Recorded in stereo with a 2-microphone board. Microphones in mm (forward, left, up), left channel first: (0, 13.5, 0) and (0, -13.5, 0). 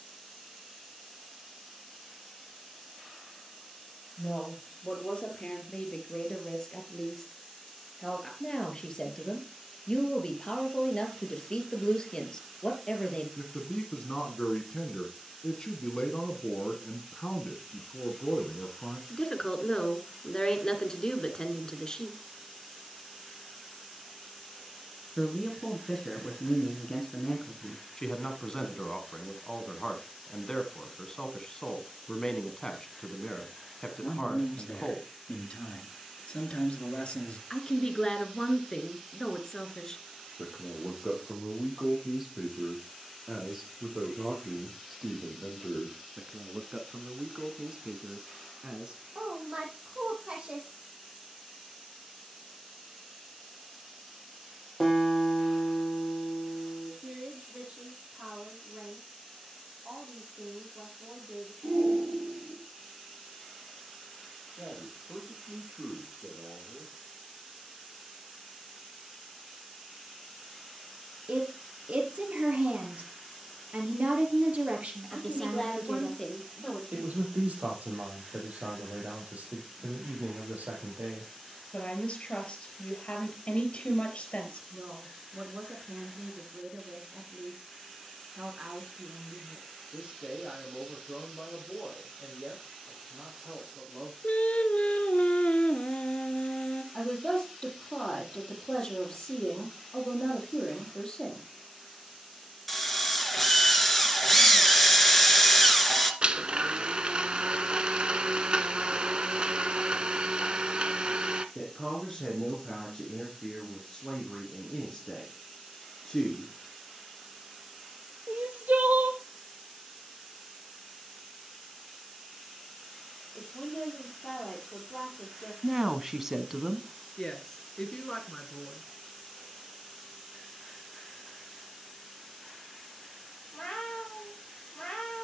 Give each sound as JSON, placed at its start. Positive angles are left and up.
{"t": 4.2, "sound": "a woman speaking", "side_deg": 45, "distance_m": 4.0}
{"t": 8.4, "sound": "a woman speaking", "side_deg": 25, "distance_m": 3.5}
{"t": 13.4, "sound": "a man speaking", "side_deg": 25, "distance_m": 1.8}
{"t": 19.1, "sound": "a woman speaking", "side_deg": 30, "distance_m": 2.0}
{"t": 25.2, "sound": "a man speaking", "side_deg": 20, "distance_m": 2.0}
{"t": 28.0, "sound": "a man speaking", "side_deg": 25, "distance_m": 1.4}
{"t": 34.0, "sound": "a man speaking", "side_deg": 40, "distance_m": 2.5}
{"t": 37.5, "sound": "a woman speaking", "side_deg": 20, "distance_m": 1.8}
{"t": 40.4, "sound": "a man speaking", "side_deg": -10, "distance_m": 5.0}
{"t": 46.2, "sound": "a man speaking", "side_deg": -30, "distance_m": 1.6}
{"t": 49.1, "sound": "a woman speaking", "side_deg": -40, "distance_m": 6.5}
{"t": 54.8, "sound": "a guitar", "side_deg": 10, "distance_m": 5.5}
{"t": 57.0, "sound": "a woman speaking", "side_deg": -65, "distance_m": 3.5}
{"t": 61.6, "sound": "a shout", "side_deg": -40, "distance_m": 6.5}
{"t": 64.6, "sound": "a man speaking", "side_deg": -65, "distance_m": 4.0}
{"t": 71.3, "sound": "a woman speaking", "side_deg": -60, "distance_m": 3.0}
{"t": 75.1, "sound": "a woman speaking", "side_deg": 10, "distance_m": 4.5}
{"t": 76.9, "sound": "a man speaking", "side_deg": -70, "distance_m": 5.0}
{"t": 81.7, "sound": "a woman speaking", "side_deg": 45, "distance_m": 3.5}
{"t": 84.7, "sound": "a woman speaking", "side_deg": -50, "distance_m": 2.0}
{"t": 89.9, "sound": "a man speaking", "side_deg": -40, "distance_m": 5.5}
{"t": 94.2, "sound": "singing", "side_deg": 55, "distance_m": 0.9}
{"t": 96.9, "sound": "a woman speaking", "side_deg": 20, "distance_m": 6.0}
{"t": 102.7, "sound": "a drill", "side_deg": 5, "distance_m": 1.9}
{"t": 106.2, "sound": "a blender", "side_deg": -40, "distance_m": 0.8}
{"t": 111.5, "sound": "a man speaking", "side_deg": 10, "distance_m": 3.0}
{"t": 118.3, "sound": "crying", "side_deg": -85, "distance_m": 0.8}
{"t": 123.3, "sound": "a woman speaking", "side_deg": 30, "distance_m": 5.0}
{"t": 125.6, "sound": "a woman speaking", "side_deg": -15, "distance_m": 1.0}
{"t": 127.2, "sound": "a woman speaking", "side_deg": 25, "distance_m": 2.0}
{"t": 133.5, "sound": "a cat meowing", "side_deg": 25, "distance_m": 4.0}